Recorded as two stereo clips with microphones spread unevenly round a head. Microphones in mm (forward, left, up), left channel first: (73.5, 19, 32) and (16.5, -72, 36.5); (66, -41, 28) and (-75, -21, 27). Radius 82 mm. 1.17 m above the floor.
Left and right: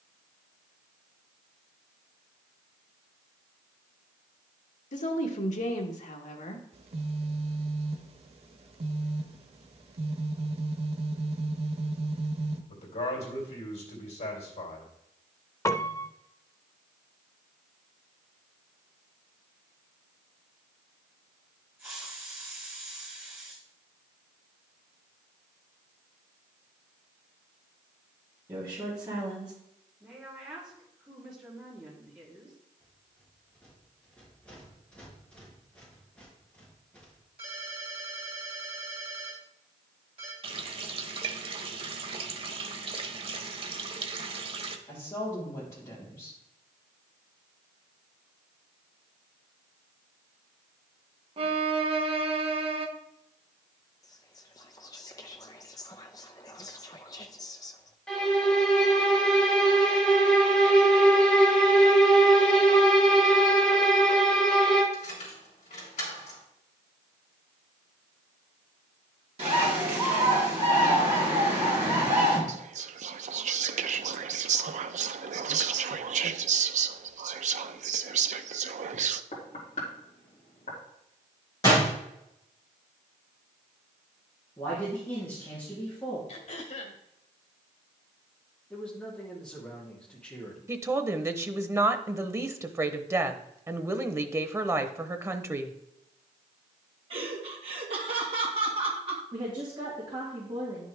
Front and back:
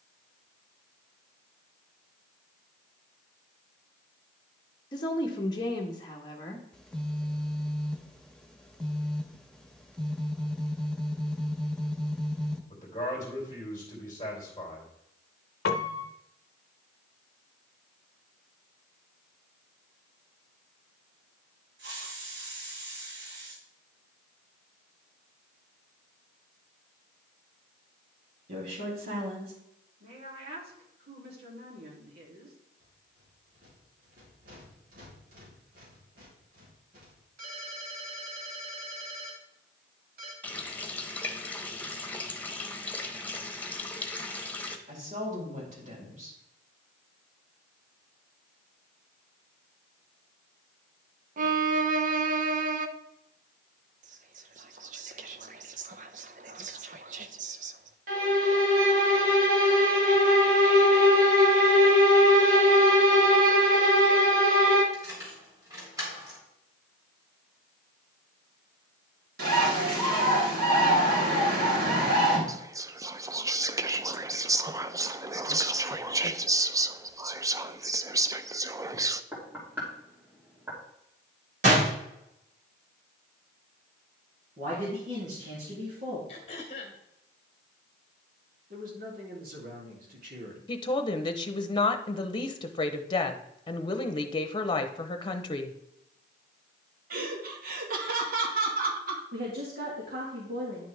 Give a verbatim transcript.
This is only from James, however. But the guards refused to be satisfied. There was short silence. May I ask who Mister Mannion is? I seldom went to dinners. Why did the inn chance to be full? There was nothing in the surroundings to cheer it. He told him that she was not in the least afraid of death, and willingly gave her life for her country. We had just got the coffee boiling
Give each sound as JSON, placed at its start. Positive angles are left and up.
{"t": 4.9, "sound": "a woman speaking", "azimuth_deg": 60, "distance_m": 1.5}
{"t": 6.7, "sound": "a phone buzzing", "azimuth_deg": -95, "distance_m": 1.2}
{"t": 12.7, "sound": "a man speaking", "azimuth_deg": 60, "distance_m": 3.0}
{"t": 15.7, "sound": "a piano", "azimuth_deg": -5, "distance_m": 0.7}
{"t": 21.8, "sound": "a hiss", "azimuth_deg": 160, "distance_m": 2.0}
{"t": 28.5, "sound": "a woman speaking", "azimuth_deg": 175, "distance_m": 3.5}
{"t": 30.0, "sound": "a woman speaking", "azimuth_deg": 155, "distance_m": 3.0}
{"t": 32.8, "sound": "a rattle", "azimuth_deg": 140, "distance_m": 4.0}
{"t": 37.4, "sound": "a ringtone", "azimuth_deg": -175, "distance_m": 4.0}
{"t": 40.4, "sound": "a running tap", "azimuth_deg": -85, "distance_m": 1.1}
{"t": 44.9, "sound": "a woman speaking", "azimuth_deg": 125, "distance_m": 5.0}
{"t": 51.4, "sound": "a violin", "azimuth_deg": -165, "distance_m": 0.8}
{"t": 54.0, "sound": "whispering", "azimuth_deg": 125, "distance_m": 0.5}
{"t": 58.1, "sound": "a violin", "azimuth_deg": 140, "distance_m": 2.0}
{"t": 64.9, "sound": "keys jangling", "azimuth_deg": 105, "distance_m": 4.0}
{"t": 69.4, "sound": "a bird", "azimuth_deg": -175, "distance_m": 3.5}
{"t": 72.5, "sound": "whispering", "azimuth_deg": -120, "distance_m": 0.7}
{"t": 79.3, "sound": "knocking", "azimuth_deg": 95, "distance_m": 3.0}
{"t": 81.6, "sound": "a door slam", "azimuth_deg": 125, "distance_m": 4.0}
{"t": 84.6, "sound": "a man speaking", "azimuth_deg": 135, "distance_m": 3.0}
{"t": 86.3, "sound": "throat clearing", "azimuth_deg": 45, "distance_m": 1.7}
{"t": 88.7, "sound": "a man speaking", "azimuth_deg": 140, "distance_m": 3.0}
{"t": 90.7, "sound": "a woman speaking", "azimuth_deg": -60, "distance_m": 0.9}
{"t": 97.1, "sound": "laughter", "azimuth_deg": -170, "distance_m": 2.0}
{"t": 99.3, "sound": "a woman speaking", "azimuth_deg": 180, "distance_m": 2.0}